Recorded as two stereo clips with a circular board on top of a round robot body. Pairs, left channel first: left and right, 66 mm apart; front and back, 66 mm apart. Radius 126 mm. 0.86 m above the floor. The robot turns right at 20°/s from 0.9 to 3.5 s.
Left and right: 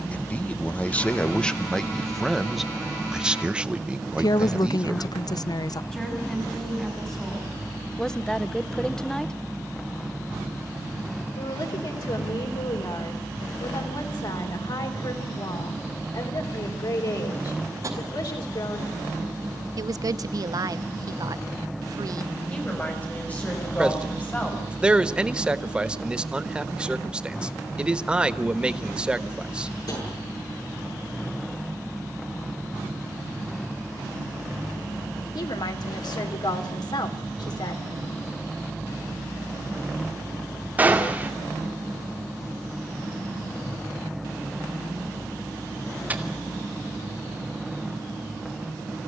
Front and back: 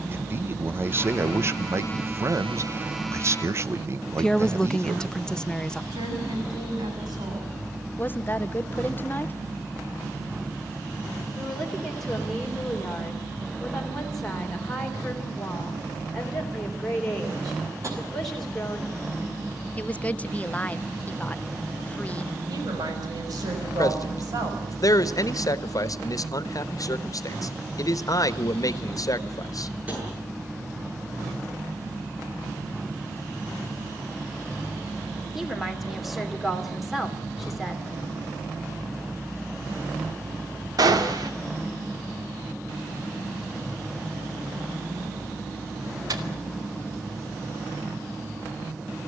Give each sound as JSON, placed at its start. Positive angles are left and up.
{"t": 0.1, "sound": "a man speaking", "azimuth_deg": 150, "distance_m": 1.2}
{"t": 4.2, "sound": "a woman speaking", "azimuth_deg": 80, "distance_m": 0.6}
{"t": 5.9, "sound": "a woman speaking", "azimuth_deg": 170, "distance_m": 8.0}
{"t": 8.0, "sound": "a woman speaking", "azimuth_deg": 15, "distance_m": 1.0}
{"t": 11.3, "sound": "a woman speaking", "azimuth_deg": 85, "distance_m": 3.5}
{"t": 17.8, "sound": "tapping", "azimuth_deg": -135, "distance_m": 5.5}
{"t": 19.8, "sound": "a woman speaking", "azimuth_deg": -65, "distance_m": 1.0}
{"t": 22.5, "sound": "a woman speaking", "azimuth_deg": 155, "distance_m": 7.0}
{"t": 23.8, "sound": "a man speaking", "azimuth_deg": -20, "distance_m": 1.5}
{"t": 29.9, "sound": "tapping", "azimuth_deg": 115, "distance_m": 9.5}
{"t": 35.4, "sound": "a woman speaking", "azimuth_deg": 95, "distance_m": 3.0}
{"t": 40.8, "sound": "a gunshot", "azimuth_deg": -160, "distance_m": 2.5}
{"t": 46.1, "sound": "a microwave", "azimuth_deg": -160, "distance_m": 2.5}